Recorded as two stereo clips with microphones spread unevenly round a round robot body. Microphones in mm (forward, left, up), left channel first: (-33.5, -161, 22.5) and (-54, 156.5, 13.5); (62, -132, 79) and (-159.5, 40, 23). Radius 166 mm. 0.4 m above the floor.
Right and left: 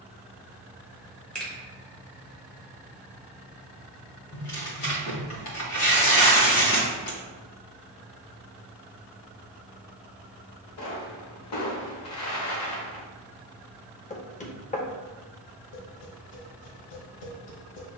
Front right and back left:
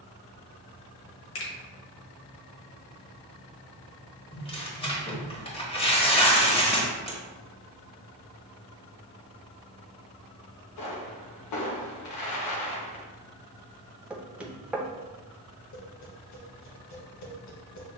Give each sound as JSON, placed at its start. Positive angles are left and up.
{"t": 1.4, "sound": "a finger snap", "azimuth_deg": 0, "distance_m": 1.4}
{"t": 4.3, "sound": "tearing paper", "azimuth_deg": -110, "distance_m": 1.8}
{"t": 10.8, "sound": "a pop", "azimuth_deg": -50, "distance_m": 1.1}
{"t": 14.1, "sound": "knocking", "azimuth_deg": -145, "distance_m": 0.8}
{"t": 15.7, "sound": "tapping", "azimuth_deg": -65, "distance_m": 1.3}